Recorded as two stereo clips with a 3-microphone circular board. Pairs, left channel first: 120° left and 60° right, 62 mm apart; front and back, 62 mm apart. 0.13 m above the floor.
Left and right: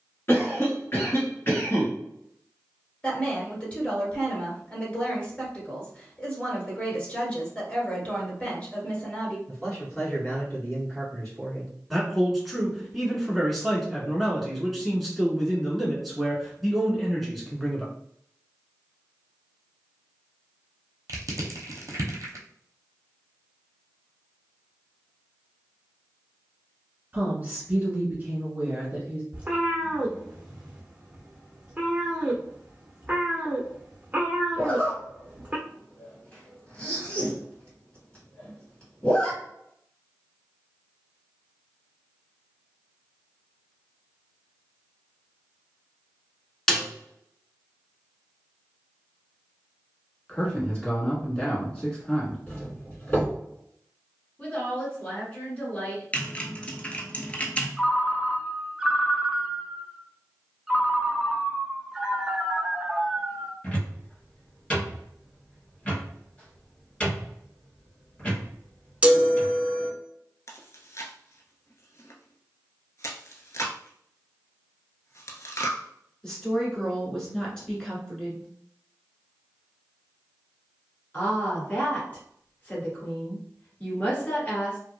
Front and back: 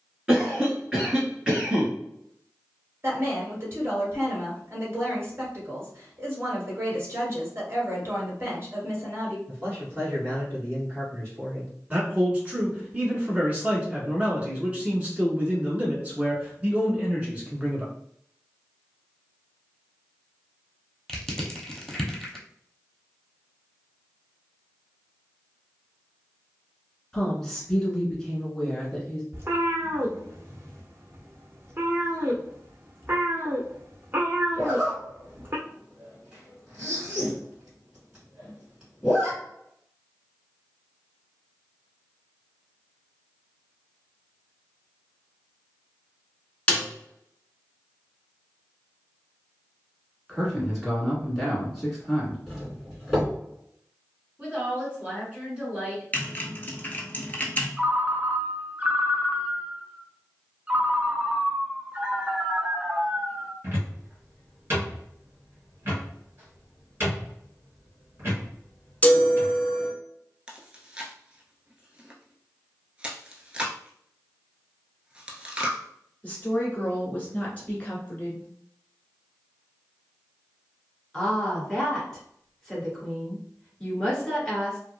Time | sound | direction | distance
0.3 | a cough | 110° left | 1.6 m
3.0 | a woman speaking | straight behind | 1.4 m
9.5 | a man speaking | straight behind | 1.6 m
11.9 | a man speaking | 150° right | 1.1 m
21.1 | crushing | 85° right | 0.8 m
27.1 | a woman speaking | 70° right | 1.3 m
29.3 | a cat meowing | 130° right | 0.7 m
34.6 | a zipper | 125° left | 1.7 m
46.7 | a snare drum | 45° left | 1.2 m
50.3 | a man speaking | 75° left | 1.4 m
52.5 | a doorbell | 90° left | 1.7 m
54.4 | a woman speaking | 140° left | 1.7 m
56.1 | typing on a keyboard | 55° left | 0.6 m
57.8 | a ringtone | 130° right | 0.5 m
63.6 | a cupboard door | straight behind | 2.0 m
69.0 | a chime | 20° right | 0.7 m
70.5 | chewing | 110° left | 0.6 m
76.2 | a woman speaking | 50° left | 1.3 m
81.1 | a woman speaking | 75° left | 1.5 m